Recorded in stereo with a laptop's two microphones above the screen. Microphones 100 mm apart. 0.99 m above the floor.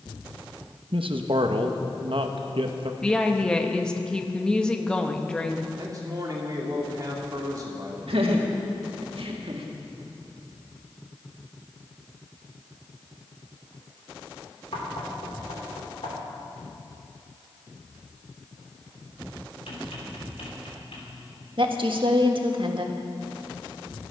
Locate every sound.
0.9 s a man speaking: 65° right (ahead or behind), 0.9 m
3.0 s a woman speaking: 10° left (ahead or behind), 0.9 m
5.8 s a man speaking: 40° right (ahead or behind), 2.5 m
8.1 s laughter: 75° right (ahead or behind), 1.8 m
14.7 s knocking: 80° left, 3 m
21.6 s a woman speaking: 60° right (ahead or behind), 1.7 m